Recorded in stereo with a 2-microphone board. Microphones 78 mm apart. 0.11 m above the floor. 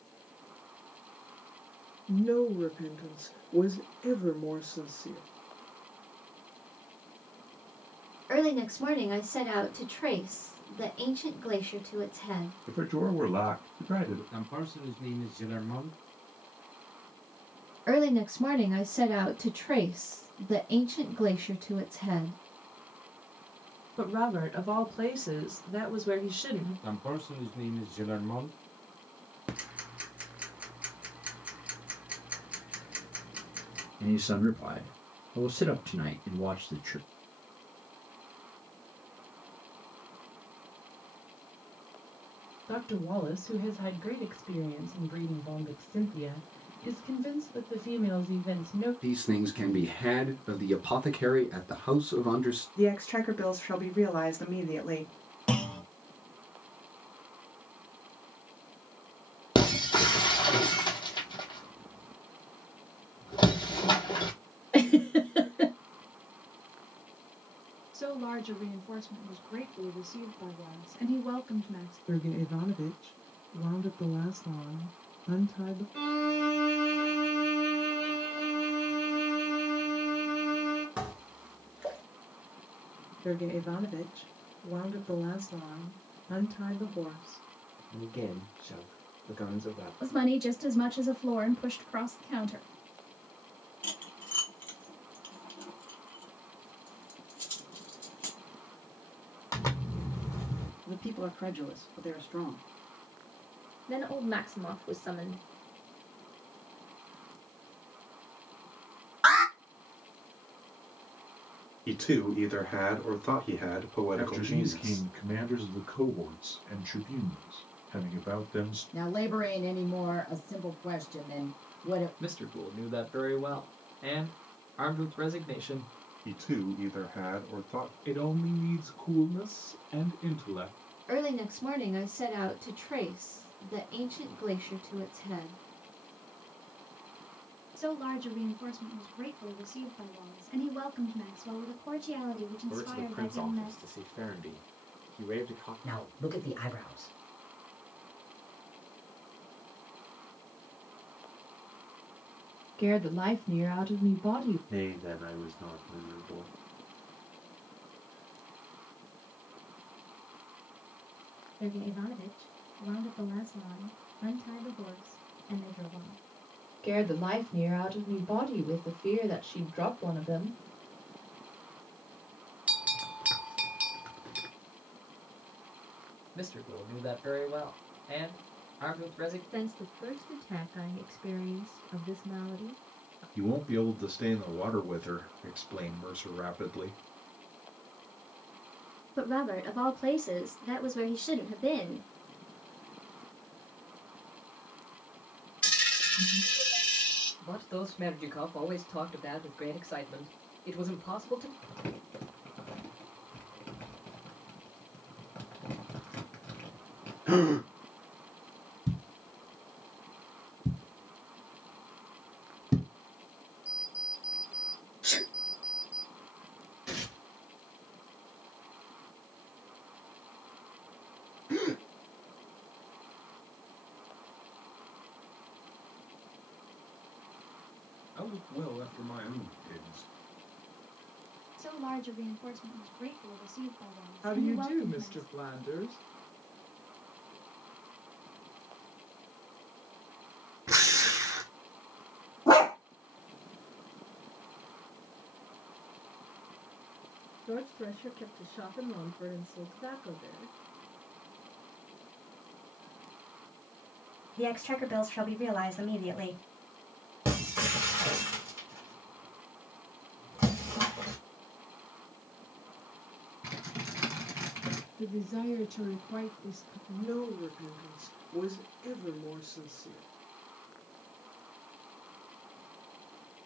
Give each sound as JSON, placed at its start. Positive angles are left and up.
{"t": 2.1, "sound": "a woman speaking", "side_deg": 20, "distance_m": 1.1}
{"t": 8.3, "sound": "a woman speaking", "side_deg": 20, "distance_m": 1.4}
{"t": 12.7, "sound": "a man speaking", "side_deg": -30, "distance_m": 1.5}
{"t": 14.3, "sound": "a man speaking", "side_deg": 5, "distance_m": 2.5}
{"t": 17.9, "sound": "a woman speaking", "side_deg": -30, "distance_m": 1.3}
{"t": 24.0, "sound": "a woman speaking", "side_deg": -20, "distance_m": 1.1}
{"t": 26.8, "sound": "a man speaking", "side_deg": 0, "distance_m": 1.8}
{"t": 29.5, "sound": "ticking", "side_deg": -20, "distance_m": 0.6}
{"t": 34.0, "sound": "a man speaking", "side_deg": -25, "distance_m": 1.1}
{"t": 42.7, "sound": "a woman speaking", "side_deg": 30, "distance_m": 1.6}
{"t": 49.0, "sound": "a man speaking", "side_deg": -15, "distance_m": 1.1}
{"t": 52.8, "sound": "a woman speaking", "side_deg": 25, "distance_m": 1.2}
{"t": 55.5, "sound": "a clunk", "side_deg": 10, "distance_m": 0.5}
{"t": 59.5, "sound": "breaking glass", "side_deg": 75, "distance_m": 0.7}
{"t": 64.7, "sound": "a giggle", "side_deg": 15, "distance_m": 0.9}
{"t": 67.9, "sound": "a woman speaking", "side_deg": -5, "distance_m": 1.9}
{"t": 72.1, "sound": "a woman speaking", "side_deg": 10, "distance_m": 1.9}
{"t": 75.9, "sound": "a violin", "side_deg": 5, "distance_m": 2.0}
{"t": 81.0, "sound": "dishes clattering", "side_deg": -15, "distance_m": 0.9}
{"t": 83.2, "sound": "a woman speaking", "side_deg": 20, "distance_m": 2.0}
{"t": 87.9, "sound": "a man speaking", "side_deg": 20, "distance_m": 2.0}
{"t": 90.0, "sound": "a woman speaking", "side_deg": -5, "distance_m": 1.9}
{"t": 93.8, "sound": "cutlery clinking", "side_deg": 25, "distance_m": 1.7}
{"t": 99.5, "sound": "a zipper", "side_deg": 35, "distance_m": 1.0}
{"t": 100.9, "sound": "a man speaking", "side_deg": 25, "distance_m": 1.2}
{"t": 103.9, "sound": "a woman speaking", "side_deg": 5, "distance_m": 1.9}
{"t": 109.2, "sound": "an alarm", "side_deg": -15, "distance_m": 1.2}
{"t": 111.9, "sound": "a man speaking", "side_deg": 10, "distance_m": 1.5}
{"t": 114.2, "sound": "a man speaking", "side_deg": -20, "distance_m": 1.4}
{"t": 118.9, "sound": "a woman speaking", "side_deg": 30, "distance_m": 1.8}
{"t": 122.2, "sound": "a man speaking", "side_deg": -20, "distance_m": 1.3}
{"t": 126.2, "sound": "a man speaking", "side_deg": -25, "distance_m": 1.4}
{"t": 128.1, "sound": "a man speaking", "side_deg": 20, "distance_m": 1.3}
{"t": 131.1, "sound": "a woman speaking", "side_deg": -25, "distance_m": 1.3}
{"t": 137.8, "sound": "a woman speaking", "side_deg": -15, "distance_m": 1.4}
{"t": 142.7, "sound": "a man speaking", "side_deg": -20, "distance_m": 1.2}
{"t": 145.8, "sound": "a man speaking", "side_deg": 30, "distance_m": 1.6}
{"t": 152.8, "sound": "a woman speaking", "side_deg": 15, "distance_m": 1.6}
{"t": 154.7, "sound": "a man speaking", "side_deg": -15, "distance_m": 1.2}
{"t": 161.6, "sound": "a woman speaking", "side_deg": 20, "distance_m": 2.0}
{"t": 166.8, "sound": "a woman speaking", "side_deg": 10, "distance_m": 1.8}
{"t": 172.7, "sound": "a bell", "side_deg": -20, "distance_m": 0.6}
{"t": 176.3, "sound": "a man speaking", "side_deg": -20, "distance_m": 1.4}
{"t": 179.5, "sound": "a woman speaking", "side_deg": -15, "distance_m": 2.0}
{"t": 183.3, "sound": "a man speaking", "side_deg": -20, "distance_m": 1.3}
{"t": 189.2, "sound": "a woman speaking", "side_deg": 10, "distance_m": 1.3}
{"t": 195.6, "sound": "a dropped coin", "side_deg": 20, "distance_m": 0.8}
{"t": 197.4, "sound": "a man speaking", "side_deg": 20, "distance_m": 1.7}
{"t": 201.6, "sound": "crumpling", "side_deg": 15, "distance_m": 2.0}
{"t": 207.3, "sound": "a gasp", "side_deg": -30, "distance_m": 0.7}
{"t": 208.9, "sound": "a thud", "side_deg": 5, "distance_m": 1.6}
{"t": 213.7, "sound": "an alarm clock", "side_deg": 30, "distance_m": 0.9}
{"t": 215.0, "sound": "a sneeze", "side_deg": 10, "distance_m": 1.6}
{"t": 216.9, "sound": "tearing paper", "side_deg": -5, "distance_m": 2.0}
{"t": 221.5, "sound": "a gasp", "side_deg": 25, "distance_m": 1.4}
{"t": 228.2, "sound": "a man speaking", "side_deg": 25, "distance_m": 1.6}
{"t": 231.6, "sound": "a woman speaking", "side_deg": -15, "distance_m": 1.8}
{"t": 234.2, "sound": "a woman speaking", "side_deg": 15, "distance_m": 1.5}
{"t": 240.7, "sound": "a drill", "side_deg": -40, "distance_m": 0.6}
{"t": 242.5, "sound": "a dog barking", "side_deg": 55, "distance_m": 1.2}
{"t": 247.5, "sound": "a woman speaking", "side_deg": 25, "distance_m": 1.8}
{"t": 254.4, "sound": "a woman speaking", "side_deg": 15, "distance_m": 2.0}
{"t": 257.2, "sound": "breaking glass", "side_deg": -30, "distance_m": 1.7}
{"t": 263.4, "sound": "typing on a keyboard", "side_deg": -35, "distance_m": 1.3}
{"t": 265.0, "sound": "a woman speaking", "side_deg": 5, "distance_m": 1.8}
{"t": 266.9, "sound": "a woman speaking", "side_deg": -20, "distance_m": 1.8}